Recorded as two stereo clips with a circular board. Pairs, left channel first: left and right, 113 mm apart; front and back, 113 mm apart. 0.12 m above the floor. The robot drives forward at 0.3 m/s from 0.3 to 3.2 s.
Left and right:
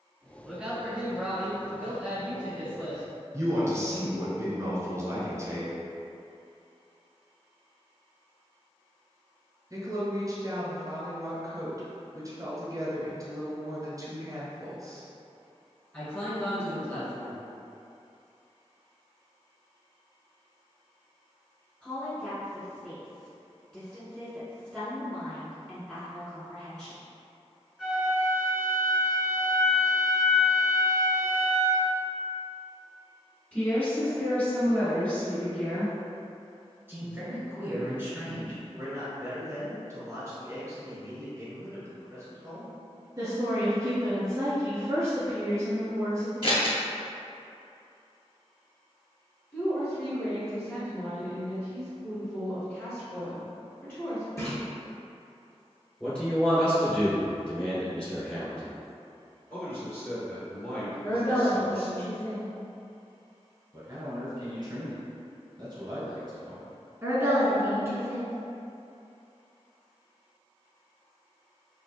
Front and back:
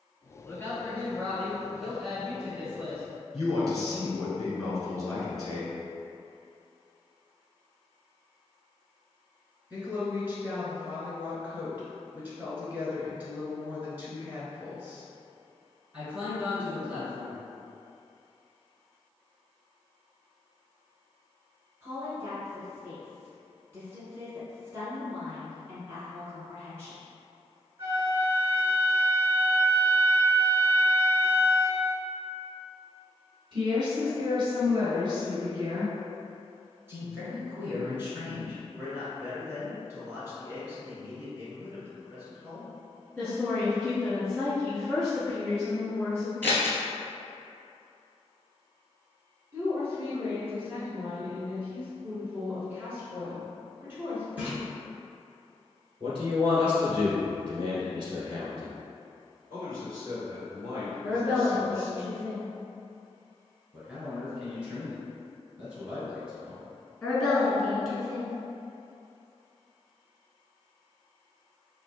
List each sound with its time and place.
0.4 s a man speaking: 20° right, 1.2 m; by 3.0 s 155° right, 1.2 m
3.3 s a man speaking: 85° right, 1.2 m
9.7 s a woman speaking: 120° right, 1.2 m
15.9 s a man speaking: 130° left, 1.5 m
21.8 s a woman speaking: 170° left, 1.2 m
27.8 s a flute: 175° left, 1.6 m
33.5 s a woman speaking: 165° left, 1.8 m
36.9 s a man speaking: 140° right, 1.5 m
38.7 s a man speaking: 130° right, 1.6 m
43.2 s a woman speaking: 80° right, 1.5 m
46.4 s scissors: 70° left, 0.9 m
49.5 s a woman speaking: 135° left, 1.3 m
54.4 s a splash: 120° left, 1.5 m
56.0 s a man speaking: 170° left, 1.7 m
59.5 s a man speaking: 150° left, 1.9 m
61.0 s a woman speaking: 120° left, 1.5 m
63.7 s a man speaking: 105° right, 1.4 m
67.0 s a woman speaking: 75° right, 1.2 m